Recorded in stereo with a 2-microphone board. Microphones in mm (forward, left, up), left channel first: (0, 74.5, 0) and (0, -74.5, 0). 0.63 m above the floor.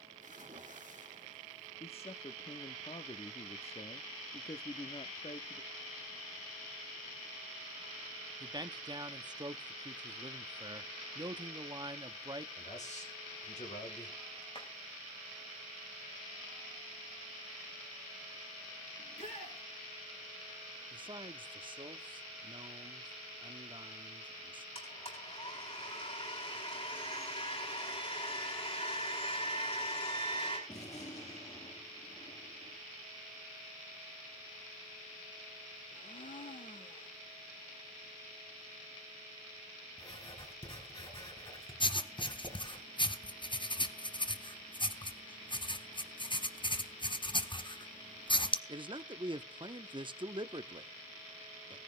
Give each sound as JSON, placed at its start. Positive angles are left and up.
{"t": 0.2, "sound": "a splash", "side_deg": -65, "distance_m": 2.5}
{"t": 1.8, "sound": "a man speaking", "side_deg": 45, "distance_m": 0.8}
{"t": 8.4, "sound": "a man speaking", "side_deg": -30, "distance_m": 0.7}
{"t": 12.6, "sound": "a man speaking", "side_deg": 55, "distance_m": 3.0}
{"t": 14.6, "sound": "a clap", "side_deg": 40, "distance_m": 3.5}
{"t": 19.0, "sound": "a shout", "side_deg": 60, "distance_m": 8.5}
{"t": 20.9, "sound": "a man speaking", "side_deg": -35, "distance_m": 1.1}
{"t": 24.8, "sound": "a blender", "side_deg": 45, "distance_m": 7.0}
{"t": 30.7, "sound": "a gunshot", "side_deg": 50, "distance_m": 4.5}
{"t": 35.9, "sound": "a blender", "side_deg": 65, "distance_m": 1.2}
{"t": 40.0, "sound": "writing", "side_deg": 40, "distance_m": 5.0}
{"t": 41.8, "sound": "writing", "side_deg": 35, "distance_m": 0.7}
{"t": 48.7, "sound": "a man speaking", "side_deg": -35, "distance_m": 0.8}